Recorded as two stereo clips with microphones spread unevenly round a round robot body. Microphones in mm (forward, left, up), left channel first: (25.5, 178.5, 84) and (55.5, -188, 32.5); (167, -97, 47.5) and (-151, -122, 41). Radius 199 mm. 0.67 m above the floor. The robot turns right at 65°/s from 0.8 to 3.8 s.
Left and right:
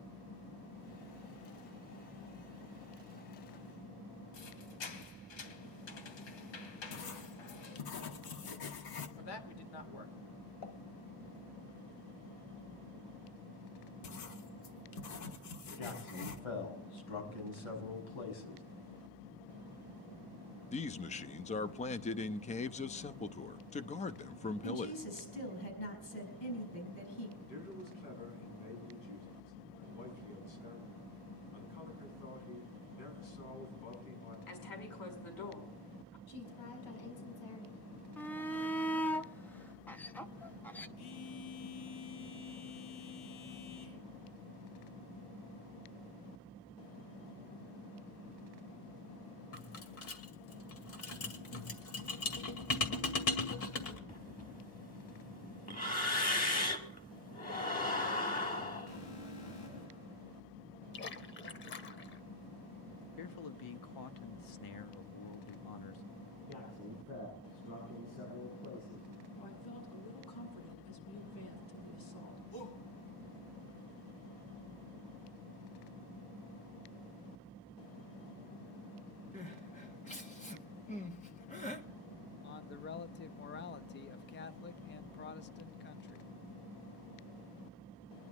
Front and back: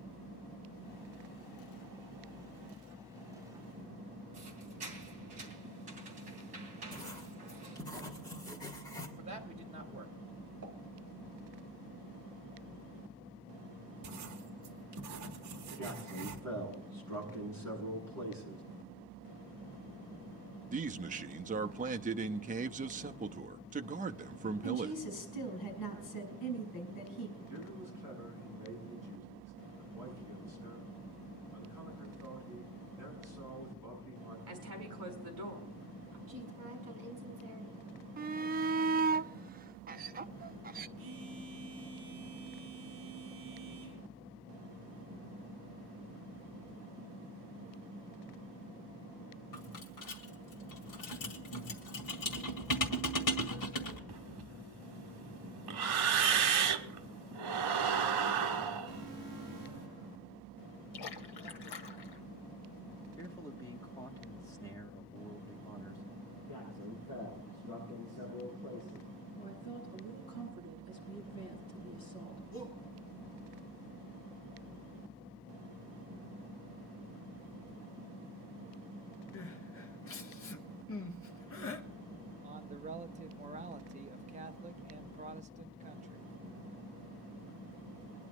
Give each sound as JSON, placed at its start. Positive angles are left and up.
{"t": 4.3, "sound": "a squeak", "azimuth_deg": 115, "distance_m": 3.0}
{"t": 6.9, "sound": "writing", "azimuth_deg": 85, "distance_m": 1.9}
{"t": 9.2, "sound": "a man speaking", "azimuth_deg": 115, "distance_m": 3.0}
{"t": 10.6, "sound": "a pop", "azimuth_deg": 125, "distance_m": 2.0}
{"t": 14.0, "sound": "writing", "azimuth_deg": 140, "distance_m": 1.2}
{"t": 15.8, "sound": "a man speaking", "azimuth_deg": 85, "distance_m": 5.5}
{"t": 20.7, "sound": "a man speaking", "azimuth_deg": 160, "distance_m": 0.7}
{"t": 24.6, "sound": "a woman speaking", "azimuth_deg": 45, "distance_m": 5.0}
{"t": 27.5, "sound": "a man speaking", "azimuth_deg": 100, "distance_m": 7.0}
{"t": 34.5, "sound": "a woman speaking", "azimuth_deg": 130, "distance_m": 5.5}
{"t": 36.3, "sound": "a woman speaking", "azimuth_deg": 115, "distance_m": 6.0}
{"t": 38.2, "sound": "a shout", "azimuth_deg": -170, "distance_m": 0.6}
{"t": 41.0, "sound": "a phone buzzing", "azimuth_deg": 125, "distance_m": 5.5}
{"t": 49.5, "sound": "a rattle", "azimuth_deg": 40, "distance_m": 2.0}
{"t": 54.1, "sound": "breathing", "azimuth_deg": 160, "distance_m": 1.2}
{"t": 58.9, "sound": "an alarm", "azimuth_deg": 105, "distance_m": 7.5}
{"t": 60.9, "sound": "a splash", "azimuth_deg": 35, "distance_m": 1.0}
{"t": 63.2, "sound": "a man speaking", "azimuth_deg": 85, "distance_m": 1.1}
{"t": 66.5, "sound": "a man speaking", "azimuth_deg": 85, "distance_m": 7.5}
{"t": 69.4, "sound": "a woman speaking", "azimuth_deg": 70, "distance_m": 9.0}
{"t": 72.5, "sound": "a shout", "azimuth_deg": 60, "distance_m": 7.5}
{"t": 79.3, "sound": "crying", "azimuth_deg": 25, "distance_m": 1.5}
{"t": 82.4, "sound": "a man speaking", "azimuth_deg": 145, "distance_m": 0.6}